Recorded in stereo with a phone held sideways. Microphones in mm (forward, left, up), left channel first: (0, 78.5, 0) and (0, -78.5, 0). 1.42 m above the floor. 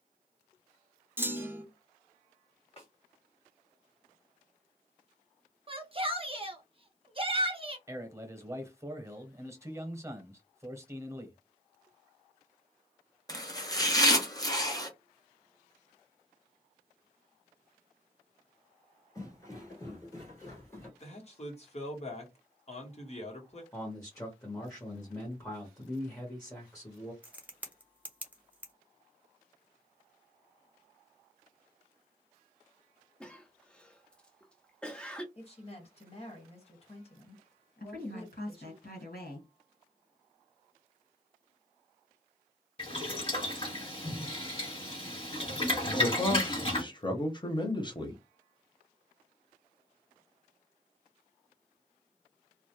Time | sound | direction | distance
1.2 | a clunk | 15° right (ahead or behind) | 0.5 m
2.8 | a snare drum | 40° left (ahead or behind) | 1.4 m
5.7 | a shout | 35° right (ahead or behind) | 0.8 m
7.9 | a man speaking | 20° right (ahead or behind) | 0.8 m
13.3 | chopping | 25° left (ahead or behind) | 0.7 m
19.1 | footsteps | 20° left (ahead or behind) | 1.4 m
21.0 | a man speaking | 45° left (ahead or behind) | 1.1 m
23.7 | a man speaking | 15° left (ahead or behind) | 0.9 m
27.2 | a crack | 10° right (ahead or behind) | 0.7 m
33.2 | a cough | 5° left (ahead or behind) | 0.6 m
35.4 | a woman speaking | 40° left (ahead or behind) | 1.4 m
37.8 | a woman speaking | 70° left (ahead or behind) | 1.4 m
42.8 | boiling | 35° left (ahead or behind) | 1.5 m
45.8 | a man speaking | 30° left (ahead or behind) | 0.7 m